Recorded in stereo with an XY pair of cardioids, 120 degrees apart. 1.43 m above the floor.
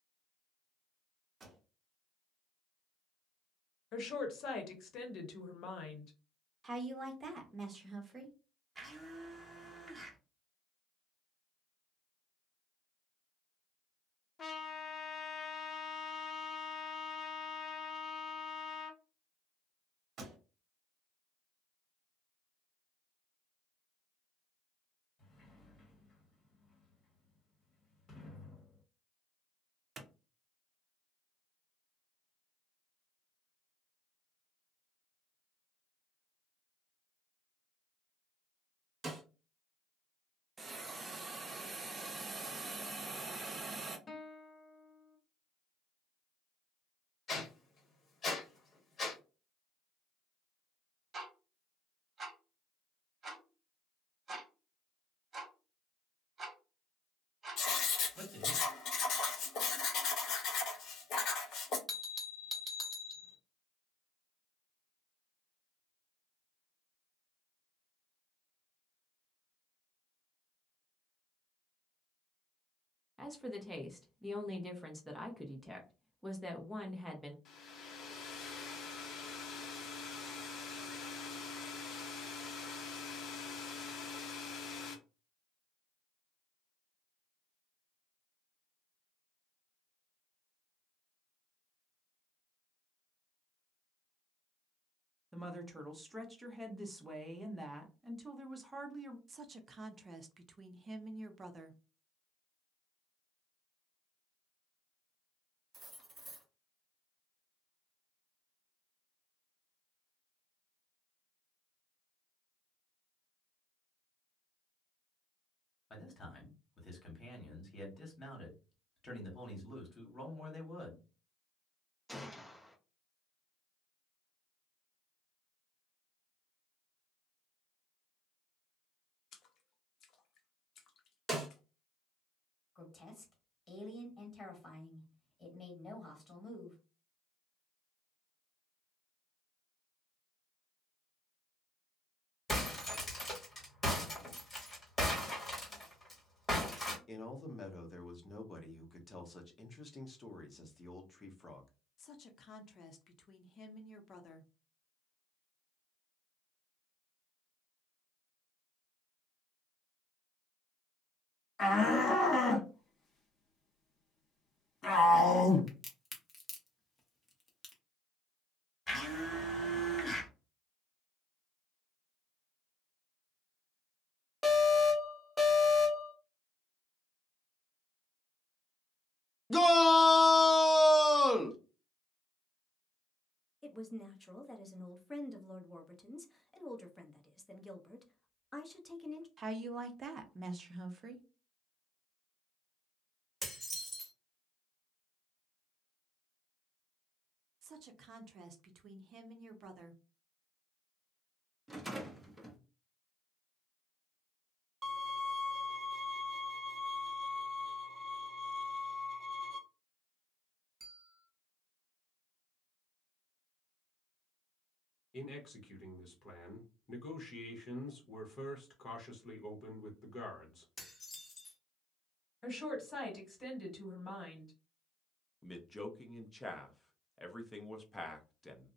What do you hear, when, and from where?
1.4 s a pop: 40° right, 1.0 m
3.9 s a woman speaking: 60° left, 0.8 m
6.6 s a woman speaking: 30° right, 0.9 m
8.8 s a blender: 10° right, 1.1 m
14.4 s a trumpet: 35° left, 0.7 m
20.2 s a pop: 60° right, 0.8 m
25.2 s a sliding door: 30° left, 1.2 m
30.0 s a clap: 40° right, 0.6 m
39.0 s a snare drum: 35° right, 1.6 m
40.6 s a hiss: 25° right, 0.6 m
44.1 s a guitar: 25° left, 0.6 m
47.3 s a whoosh: 40° left, 1.0 m
51.1 s ticking: 35° right, 1.2 m
57.6 s writing: 65° left, 0.8 m
61.9 s a bell: 15° right, 1.3 m
73.2 s a woman speaking: 5° right, 0.6 m
77.5 s a hair dryer: 55° left, 0.6 m
95.3 s a woman speaking: 10° right, 0.7 m
99.3 s a woman speaking: 35° right, 0.5 m
105.7 s cutlery clinking: 35° right, 1.6 m
115.9 s a man speaking: 30° left, 1.3 m
122.1 s a gunshot: 5° left, 0.6 m
129.3 s a splash: 55° left, 0.6 m
131.3 s a snare drum: 15° right, 1.2 m
132.8 s a woman speaking: 20° left, 1.5 m
142.5 s breaking glass: 15° left, 1.5 m
147.1 s a man speaking: 25° left, 0.8 m
152.0 s a woman speaking: 45° left, 0.7 m
161.6 s a shout: 45° left, 1.1 m
165.7 s a crack: 10° left, 0.9 m
168.9 s a blender: 15° left, 1.5 m
174.4 s an alarm: straight ahead, 0.8 m
179.5 s a shout: 5° left, 0.5 m
183.6 s a woman speaking: 5° left, 0.8 m
189.4 s a woman speaking: 40° right, 0.5 m
193.4 s dishes clattering: 10° right, 1.3 m
197.6 s a woman speaking: 60° right, 0.6 m
201.7 s a rattle: 10° right, 0.7 m
204.8 s a violin: 30° right, 0.7 m
210.8 s a bell: 35° right, 1.5 m
215.1 s a man speaking: 30° left, 0.9 m
220.8 s dishes clattering: 15° left, 1.1 m
222.4 s a woman speaking: 20° left, 1.5 m
225.4 s a man speaking: 10° left, 0.7 m